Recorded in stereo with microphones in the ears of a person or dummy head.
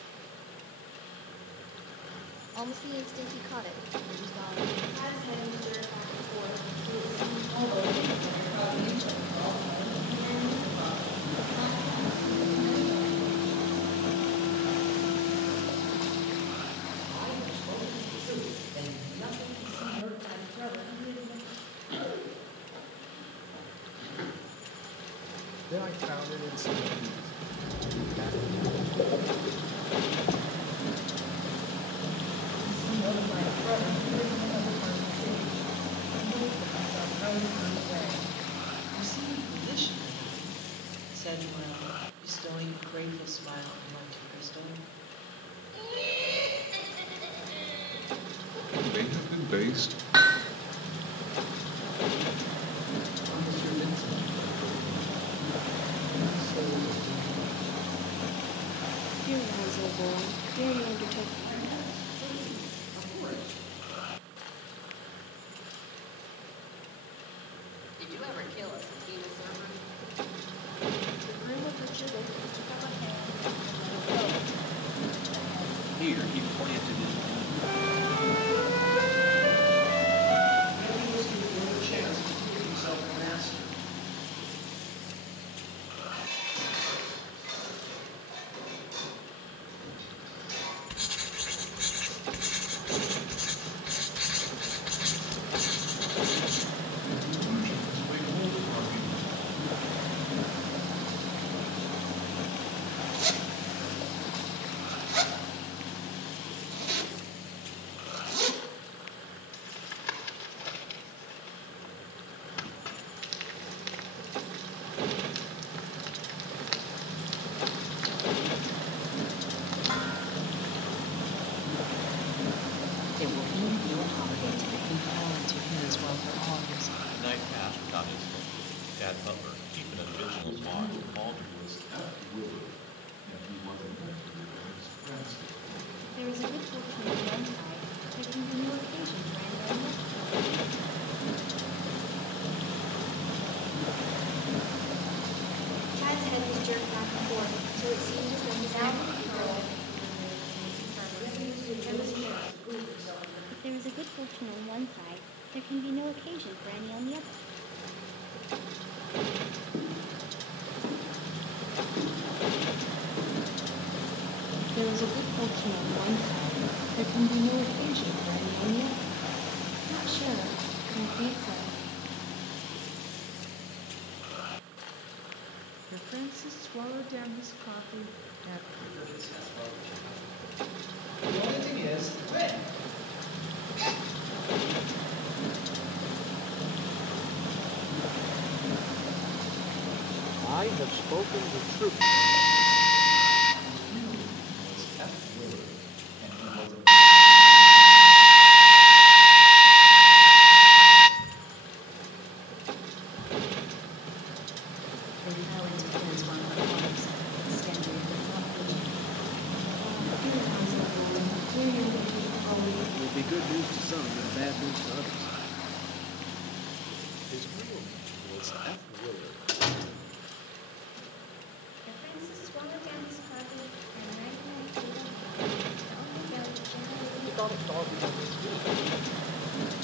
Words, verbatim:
Almost the instant he caught it, it was gone. I've had used your account before, so it seems almost I've spoken the truth, and nothing can see her time forever, even... Then I found it in some reviews. That see her time forever, even another part of the city. Most of us are very far away. You seem foolish, madame, said Morel, bestowing a grateful smile on Monte Cristo. It may have been based on Monsieur Vincent, correct, Olivia? My soul is in trouble. Dear wise old boy, dare you undertake? Why, yes, certainly, of course. Did you ever kill a subpoena server? The groom of the gibbet took up a hand and let it go. The hand. Here, he planted it in a... Yet he was given little chance to prove himself a master. Conclusion has laid hold upon me. There will be no holiday today. They fell into his while her arms. The night passed without incident. Tad Butler, keeping a vigilant watch, called to Willard. F. Willard, and he was a nephew of Miss Frances Willard. If there is a good fortune on one side, there can be no occasion for any on the other, thought he. Tad's head was jerked back and forth until it seemed as though his neck would be broken. Had been removed from the infirmary. There was a chance to prove himself. If there is a good fortune on one side, there can be no occasion for any on the other. If there is a good fortune on one side, there can be no occasion for any on the other. Not sure, but I think so. Sir Francis swallowed down his coffee and... Fergus has luggage in Huffington. The only thing is, when? I have spoken the truth. His real name was F. Willard, and he was a... They fell into his while her arms, extended but not rigid, kept him far. Dear wise old boy, dare you undertake the role? It will be good news to some and bad news to others. His real name was F. Willard. Sir Francis swallowed down his coffee and rang the night table handbell, the only bell he generally used. He thought it could all be done this week.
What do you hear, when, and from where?
2.5 s a woman speaking: 20° right (ahead or behind), 0.9 m
4.9 s a woman speaking: 70° right (ahead or behind), 5 m
7.5 s a woman speaking: 50° right (ahead or behind), 8 m
12.1 s a flute: 60° right (ahead or behind), 4.5 m
17.1 s a man speaking: 65° right (ahead or behind), 6 m
19.6 s a woman speaking: 40° right (ahead or behind), 3.5 m
21.4 s running footsteps: 60° right (ahead or behind), 8.5 m
25.7 s a man speaking: 15° right (ahead or behind), 1.6 m
27.5 s a splash: 40° left (ahead or behind), 1.2 m
32.6 s a woman speaking: centre (ahead or behind), 5.5 m
38.9 s a woman speaking: 75° right (ahead or behind), 3.5 m
45.7 s laughter: 50° right (ahead or behind), 2.5 m
48.7 s a man speaking: 55° right (ahead or behind), 1.3 m
50.1 s hammering: 25° right (ahead or behind), 0.5 m
53.2 s a man speaking: 65° right (ahead or behind), 4.5 m
59.2 s a woman speaking: 40° left (ahead or behind), 0.7 m
61.4 s a man speaking: 85° right, 4 m
68.0 s a woman speaking: centre (ahead or behind), 4.5 m
71.2 s a woman speaking: 20° left (ahead or behind), 2.5 m
76.0 s a man speaking: 5° right (ahead or behind), 3 m
77.6 s a flute: 25° right (ahead or behind), 7 m
80.7 s a woman speaking: 85° right, 9 m
86.1 s dishes clattering: 75° right (ahead or behind), 6 m
90.9 s writing: 10° right (ahead or behind), 1.4 m
97.1 s a man speaking: 80° right, 4 m
103.1 s a zipper: 55° right (ahead or behind), 2.0 m
109.5 s tapping: 15° left (ahead or behind), 3.5 m
113.2 s frying: 60° right (ahead or behind), 1.1 m
119.9 s dishes clattering: 25° right (ahead or behind), 5.5 m
123.2 s a woman speaking: 20° right (ahead or behind), 2.5 m
124.9 s a woman speaking: 35° left (ahead or behind), 0.9 m
127.1 s a man speaking: 50° left (ahead or behind), 1.7 m
130.4 s a man speaking: 35° right (ahead or behind), 9 m
136.0 s a woman speaking: 15° right (ahead or behind), 2 m
146.0 s a woman speaking: 45° right (ahead or behind), 3.5 m
148.7 s a woman speaking: 55° right (ahead or behind), 3.5 m
151.2 s a woman speaking: 30° right (ahead or behind), 4 m
153.5 s a woman speaking: 40° right (ahead or behind), 0.5 m
159.7 s footsteps: 40° right (ahead or behind), 7 m; by 164.5 s 50° right (ahead or behind), 11 m
164.6 s a woman speaking: 20° right (ahead or behind), 1.6 m
169.9 s a woman speaking: 25° right (ahead or behind), 1.9 m
175.9 s a woman speaking: 75° right (ahead or behind), 0.7 m
178.7 s a man speaking: 85° right, 9.5 m
181.3 s a woman speaking: 75° right (ahead or behind), 9 m
183.8 s a gasp: 50° right (ahead or behind), 2.5 m
190.4 s a man speaking: 15° right (ahead or behind), 0.5 m
192.0 s a drill: 5° left (ahead or behind), 1.2 m
193.6 s a man speaking: 20° right (ahead or behind), 6 m
196.9 s a drill: 10° right (ahead or behind), 0.5 m
201.2 s a thud: 40° right (ahead or behind), 6 m
205.2 s a woman speaking: 15° right (ahead or behind), 3.5 m
210.2 s a woman speaking: 75° right (ahead or behind), 3 m
212.9 s a man speaking: centre (ahead or behind), 0.8 m
217.3 s a man speaking: 40° left (ahead or behind), 1.2 m
219.5 s a door slam: 35° left (ahead or behind), 2.5 m
221.9 s a woman speaking: 50° left (ahead or behind), 1.8 m
227.3 s a woman speaking: 25° right (ahead or behind), 0.9 m